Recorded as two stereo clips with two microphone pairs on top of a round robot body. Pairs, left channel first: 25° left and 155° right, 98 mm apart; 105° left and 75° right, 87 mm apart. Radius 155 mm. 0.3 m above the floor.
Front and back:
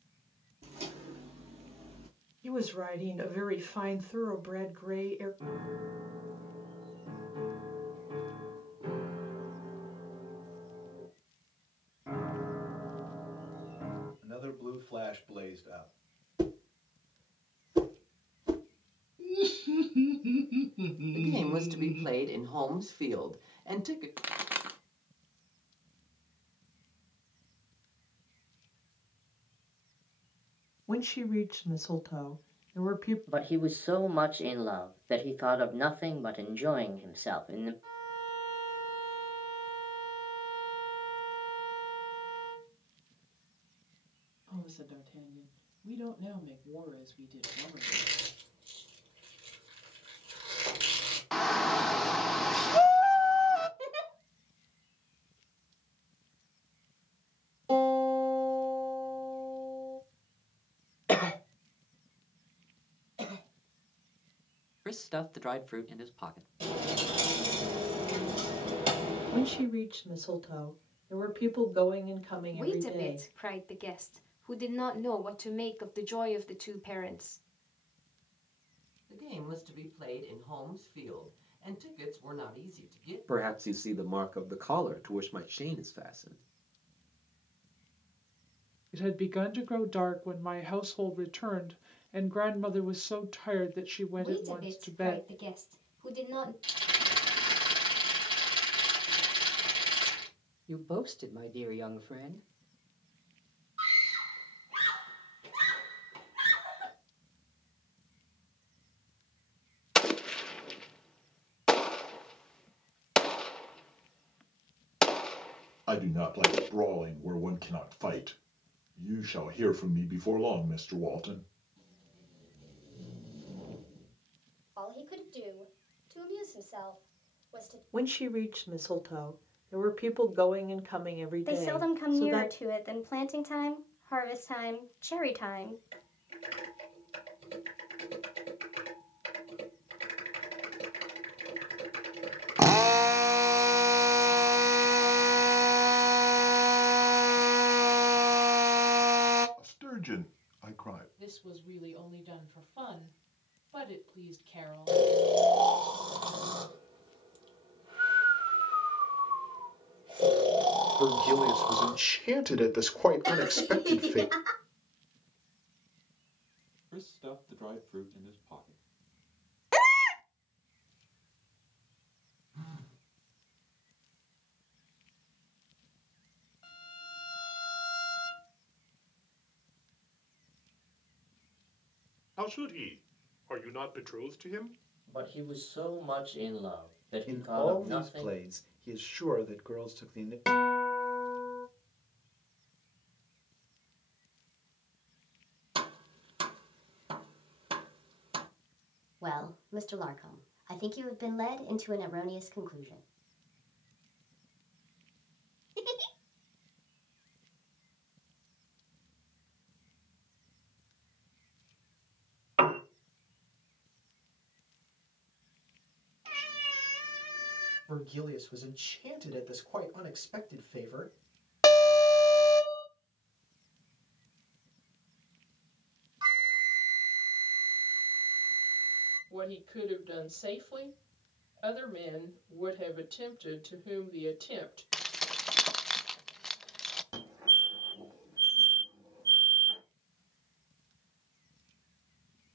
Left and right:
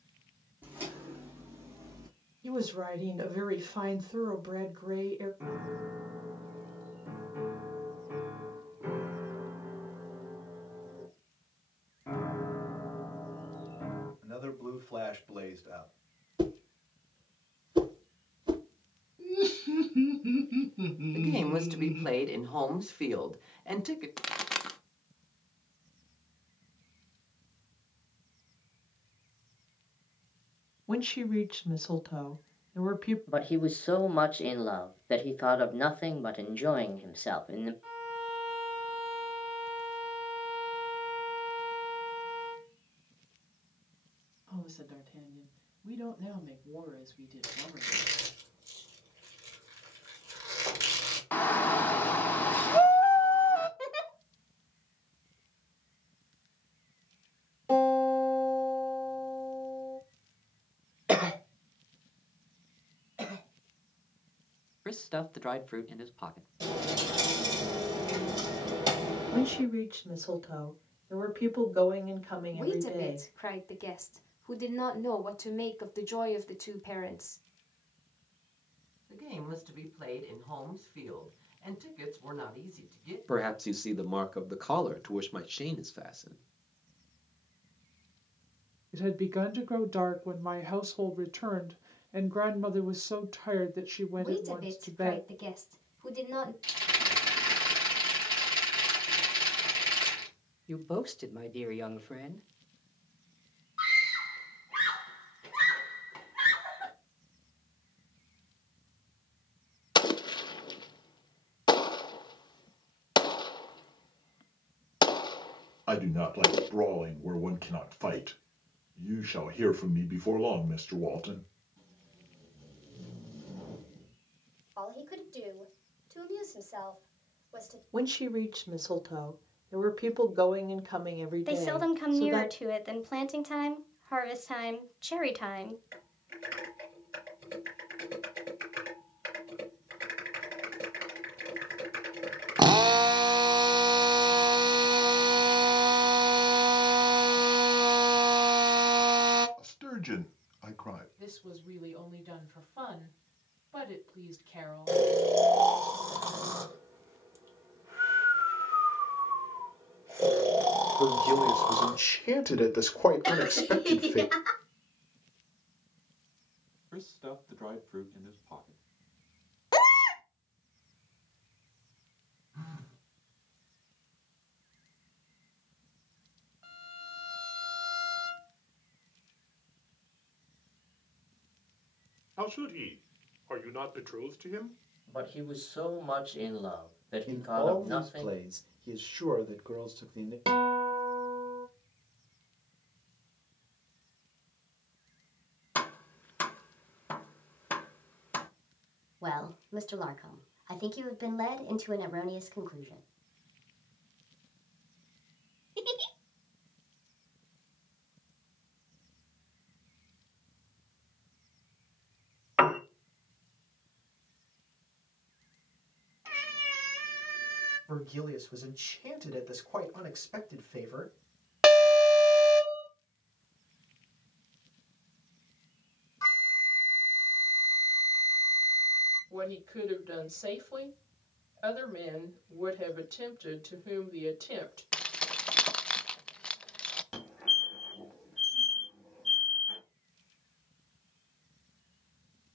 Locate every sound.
0.6 s footsteps: 145° right, 1.7 m; by 2.1 s 120° right, 0.5 m
2.4 s a woman speaking: 90° right, 1.2 m
5.4 s a piano: 145° right, 1.1 m
12.1 s a piano: 140° left, 1.4 m
14.2 s a man speaking: 130° right, 2.5 m
16.4 s a whoosh: 110° right, 1.1 m
19.2 s laughter: 130° right, 4 m
21.1 s a woman speaking: 165° right, 1.5 m
24.2 s a pop: 145° left, 1.0 m
30.9 s a woman speaking: 50° left, 1.1 m
33.3 s a man speaking: 135° left, 1.0 m
37.8 s a violin: 165° right, 1.7 m
44.5 s a woman speaking: 125° right, 3.5 m
47.4 s a squeak: 130° right, 1.5 m
51.3 s a shout: 95° left, 0.9 m
53.8 s a giggle: 170° right, 0.6 m
57.7 s a guitar: 145° right, 2.5 m
61.1 s a cough: straight ahead, 1.1 m
63.2 s a cough: 145° right, 3.5 m
64.8 s a man speaking: 85° left, 0.9 m
66.6 s a dropped coin: 120° right, 1.4 m
69.3 s a woman speaking: 140° right, 2 m
72.5 s a woman speaking: 85° left, 1.4 m
79.1 s a woman speaking: 150° right, 4 m
83.3 s a man speaking: 170° left, 0.9 m
88.9 s a woman speaking: 65° right, 0.9 m
94.2 s a woman speaking: 130° right, 3 m
96.6 s a rattle: 125° right, 3 m
100.7 s a man speaking: 175° right, 1.2 m
103.8 s a scream: 155° right, 2.5 m
110.0 s an explosion: 105° left, 0.6 m
115.9 s a man speaking: 135° right, 1.1 m
121.8 s tape being pulled: 135° right, 4 m
124.8 s a woman speaking: 130° right, 2 m
127.9 s a woman speaking: 95° right, 1.1 m
131.5 s a woman speaking: 30° left, 1.2 m
135.9 s typing on a keyboard: 140° right, 3.5 m
142.6 s a drill: 100° right, 0.6 m
149.6 s a man speaking: 60° left, 1.3 m
151.2 s a woman speaking: 130° right, 2.5 m
154.9 s snoring: 135° right, 1.4 m
161.0 s a man speaking: 110° left, 1.4 m
163.2 s laughter: 170° left, 1.7 m
166.9 s a man speaking: 140° right, 3 m
169.7 s a baby crying: 105° left, 0.8 m
172.5 s a phone buzzing: 135° right, 3 m
176.6 s a violin: 20° right, 0.5 m
182.4 s a man speaking: 20° right, 1.2 m
185.1 s a man speaking: 155° right, 2.5 m
187.3 s a man speaking: 80° right, 1.0 m
190.5 s a guitar: 65° right, 0.7 m
195.8 s tapping: 170° left, 0.5 m
199.2 s a woman speaking: 115° right, 1.7 m
205.8 s a giggle: 100° right, 0.6 m
212.6 s a piano: 155° right, 1.3 m
216.2 s a cat meowing: 140° right, 1.9 m
217.9 s a man speaking: 130° right, 2.5 m
221.6 s an alarm: 15° left, 1.1 m
226.2 s a flute: 160° left, 1.0 m
229.3 s a woman speaking: 130° right, 2.5 m
234.9 s keys jangling: 85° left, 0.5 m
237.1 s a fire alarm: straight behind, 2 m